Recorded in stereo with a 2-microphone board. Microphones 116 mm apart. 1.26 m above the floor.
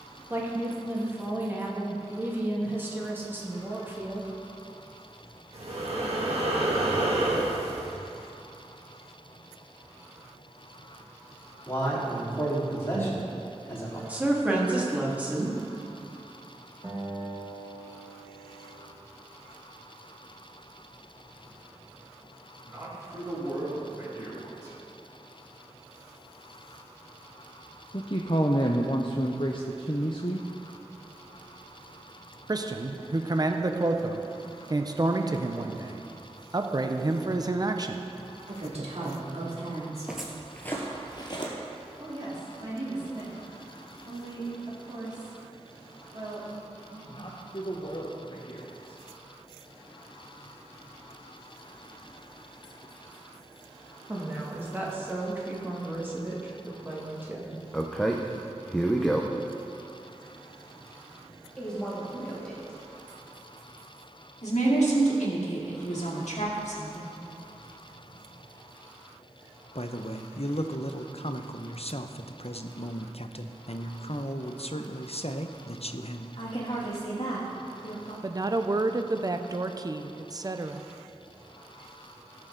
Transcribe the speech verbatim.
like Newfoundland falling apple, Bolivian hysteresis in the warp field. Why, on Portland Confession, as a Sir Francis Levison. Not for the world, my dear ones. What do you call a man who wants to embrace the chimney sweep? Christian, who commanded the corporal, came storming to him one day, upbraiding him for his inaction. Offered to hug both hands. The world right here. Oh, now, is that so, Trifon Borisovich? Replied Tim. Okay, here we go. It was one of the real days. His manner seemed to indicate that he was on the track of something. By the way, you look a little comical yourself at the present moment, Captain, and your colonel would certainly say that you had... I can hardly say that. But not a word of the back door key, et cetera.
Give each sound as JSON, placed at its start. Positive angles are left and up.
{"t": 0.3, "sound": "a woman speaking", "side_deg": -20, "distance_m": 1.8}
{"t": 5.5, "sound": "breathing", "side_deg": -60, "distance_m": 2.0}
{"t": 11.7, "sound": "a man speaking", "side_deg": 20, "distance_m": 4.0}
{"t": 14.1, "sound": "a woman speaking", "side_deg": -10, "distance_m": 2.0}
{"t": 16.8, "sound": "a guitar", "side_deg": -30, "distance_m": 1.9}
{"t": 22.6, "sound": "a man speaking", "side_deg": -25, "distance_m": 4.0}
{"t": 27.9, "sound": "a man speaking", "side_deg": 45, "distance_m": 0.6}
{"t": 32.5, "sound": "a man speaking", "side_deg": -35, "distance_m": 0.6}
{"t": 38.5, "sound": "a woman speaking", "side_deg": -65, "distance_m": 2.5}
{"t": 40.1, "sound": "footsteps", "side_deg": -10, "distance_m": 1.8}
{"t": 42.0, "sound": "a woman speaking", "side_deg": -40, "distance_m": 3.0}
{"t": 47.1, "sound": "a man speaking", "side_deg": 50, "distance_m": 1.0}
{"t": 54.1, "sound": "a woman speaking", "side_deg": -20, "distance_m": 2.0}
{"t": 57.7, "sound": "a man speaking", "side_deg": 5, "distance_m": 0.6}
{"t": 61.6, "sound": "a woman speaking", "side_deg": 5, "distance_m": 2.5}
{"t": 64.4, "sound": "a woman speaking", "side_deg": 80, "distance_m": 2.5}
{"t": 69.8, "sound": "a man speaking", "side_deg": 60, "distance_m": 0.6}
{"t": 76.4, "sound": "a woman speaking", "side_deg": 50, "distance_m": 1.7}
{"t": 78.2, "sound": "a woman speaking", "side_deg": -30, "distance_m": 0.5}